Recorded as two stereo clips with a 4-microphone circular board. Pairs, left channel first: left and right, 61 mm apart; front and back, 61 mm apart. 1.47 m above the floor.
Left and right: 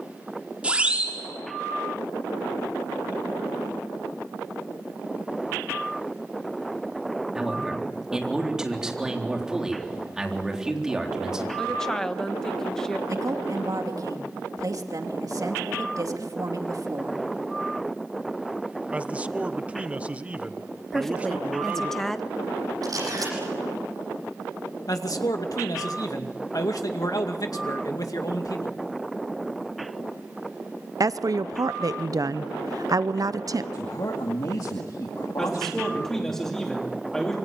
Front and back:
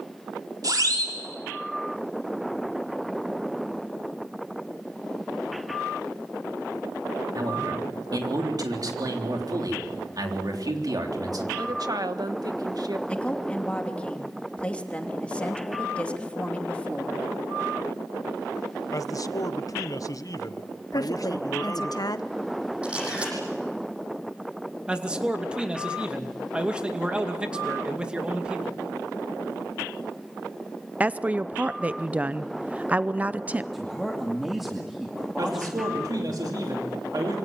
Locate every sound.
0.6 s a siren: 160° right, 4.5 m
7.3 s a man speaking: 170° right, 3.5 m
11.6 s a woman speaking: 170° left, 1.3 m
13.1 s a woman speaking: 70° right, 2.5 m
18.9 s a man speaking: 20° right, 1.1 m
20.9 s a woman speaking: 5° left, 0.8 m
22.8 s a camera shutter: 110° right, 9 m
24.9 s a man speaking: 105° left, 2.5 m
31.0 s a woman speaking: 115° right, 0.5 m
33.7 s a man speaking: 95° left, 2 m
35.4 s a man speaking: 170° left, 2.5 m